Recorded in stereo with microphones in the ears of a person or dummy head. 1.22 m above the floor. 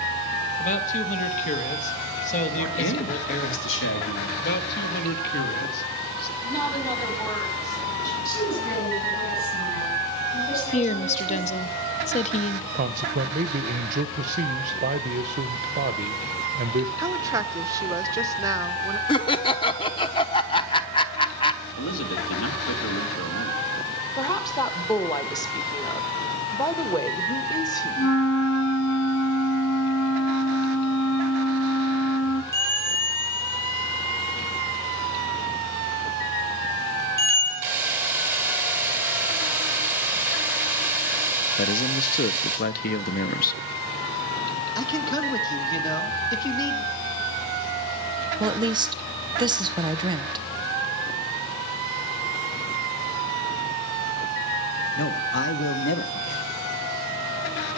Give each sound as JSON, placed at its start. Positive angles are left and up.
{"t": 0.6, "sound": "a man speaking", "side_deg": 40, "distance_m": 1.7}
{"t": 2.5, "sound": "a man speaking", "side_deg": 70, "distance_m": 3.0}
{"t": 4.4, "sound": "a man speaking", "side_deg": 55, "distance_m": 1.7}
{"t": 6.4, "sound": "a woman speaking", "side_deg": 15, "distance_m": 7.5}
{"t": 8.2, "sound": "a woman speaking", "side_deg": 20, "distance_m": 9.0}
{"t": 10.7, "sound": "a woman speaking", "side_deg": 40, "distance_m": 0.8}
{"t": 12.8, "sound": "a man speaking", "side_deg": -45, "distance_m": 0.7}
{"t": 17.0, "sound": "a woman speaking", "side_deg": -20, "distance_m": 0.8}
{"t": 19.1, "sound": "laughter", "side_deg": 25, "distance_m": 0.8}
{"t": 21.8, "sound": "a man speaking", "side_deg": 75, "distance_m": 1.9}
{"t": 24.2, "sound": "a woman speaking", "side_deg": 20, "distance_m": 1.3}
{"t": 28.0, "sound": "a flute", "side_deg": 65, "distance_m": 2.5}
{"t": 32.5, "sound": "a bell", "side_deg": 15, "distance_m": 5.0}
{"t": 37.6, "sound": "a hiss", "side_deg": -15, "distance_m": 2.0}
{"t": 41.6, "sound": "a man speaking", "side_deg": 50, "distance_m": 0.7}
{"t": 44.8, "sound": "a man speaking", "side_deg": 25, "distance_m": 2.0}
{"t": 48.4, "sound": "a woman speaking", "side_deg": -25, "distance_m": 0.8}
{"t": 55.0, "sound": "a man speaking", "side_deg": 55, "distance_m": 1.1}